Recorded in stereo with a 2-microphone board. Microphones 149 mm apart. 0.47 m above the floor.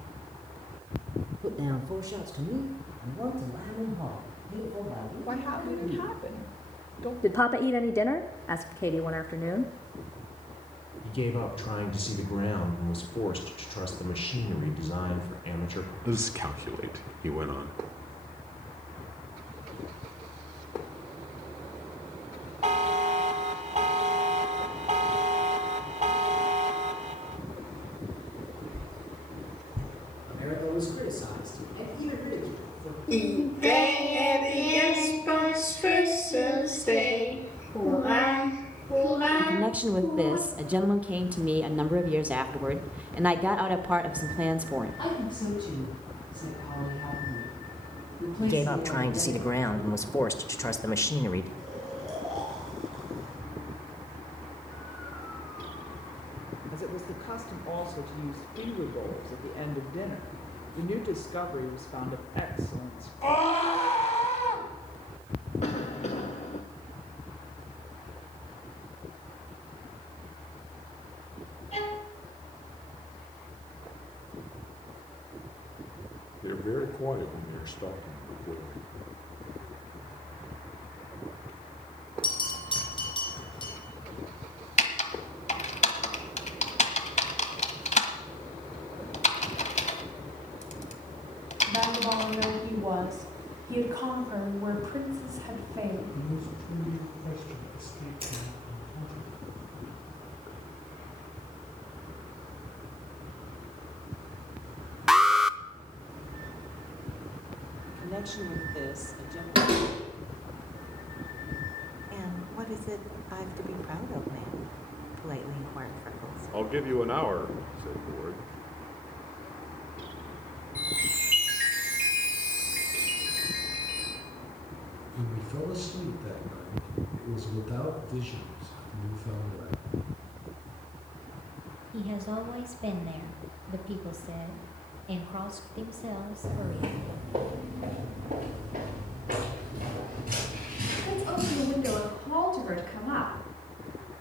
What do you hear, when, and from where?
1.4 s a man speaking: 30° right (ahead or behind), 1.0 m; by 6.1 s 10° right (ahead or behind), 4 m
5.3 s a woman speaking: 45° left (ahead or behind), 2 m
7.2 s a woman speaking: 20° left (ahead or behind), 0.7 m
11.0 s a man speaking: 40° left (ahead or behind), 1.5 m
16.1 s a man speaking: 20° right (ahead or behind), 0.9 m
22.6 s a buzzer: 50° right (ahead or behind), 0.8 m
28.7 s a whoosh: 70° right (ahead or behind), 3.5 m
30.3 s a man speaking: 30° left (ahead or behind), 6.5 m
33.1 s singing: 15° left (ahead or behind), 1.5 m
39.4 s a woman speaking: 10° right (ahead or behind), 1.0 m
45.0 s a woman speaking: 30° left (ahead or behind), 4.5 m
48.4 s a man speaking: 20° left (ahead or behind), 1.2 m
51.6 s snoring: centre (ahead or behind), 5 m
56.7 s a woman speaking: 40° left (ahead or behind), 1.1 m
63.2 s a scream: 45° left (ahead or behind), 3.5 m
65.6 s a cough: 50° left (ahead or behind), 1.1 m
71.7 s a violin: 45° left (ahead or behind), 1.7 m
76.4 s a man speaking: 30° left (ahead or behind), 1.4 m
82.2 s a bell: 35° left (ahead or behind), 3.5 m
84.8 s typing on a keyboard: 50° left (ahead or behind), 1.3 m
91.7 s a woman speaking: 20° right (ahead or behind), 3.5 m
96.1 s a man speaking: 80° left, 8 m
98.2 s a finger snap: 40° right (ahead or behind), 8 m
105.1 s an alarm: 5° right (ahead or behind), 0.5 m
107.9 s a woman speaking: 5° right (ahead or behind), 1.4 m
109.5 s a door slam: 35° right (ahead or behind), 6 m
112.1 s a woman speaking: 15° right (ahead or behind), 1.4 m
116.5 s a man speaking: 10° right (ahead or behind), 0.9 m
120.8 s a chime: 15° right (ahead or behind), 8.5 m
125.2 s a man speaking: centre (ahead or behind), 4.5 m
131.9 s a woman speaking: 40° right (ahead or behind), 2.5 m
136.4 s footsteps: 20° right (ahead or behind), 1.8 m; by 142.1 s 65° right (ahead or behind), 8.5 m
141.1 s a woman speaking: 65° left (ahead or behind), 4.5 m